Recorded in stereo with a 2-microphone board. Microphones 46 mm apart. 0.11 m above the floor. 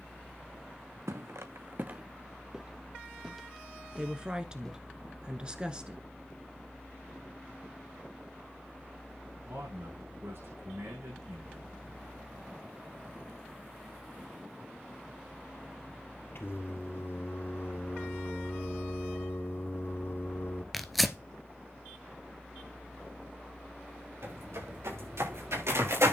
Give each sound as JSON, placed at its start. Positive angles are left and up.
{"t": 1.1, "sound": "footsteps", "side_deg": -85, "distance_m": 0.6}
{"t": 4.0, "sound": "a woman speaking", "side_deg": -20, "distance_m": 1.1}
{"t": 9.5, "sound": "a man speaking", "side_deg": -65, "distance_m": 6.5}
{"t": 16.4, "sound": "singing", "side_deg": 55, "distance_m": 2.0}
{"t": 20.7, "sound": "tearing paper", "side_deg": 5, "distance_m": 0.7}
{"t": 24.2, "sound": "footsteps", "side_deg": -80, "distance_m": 5.0}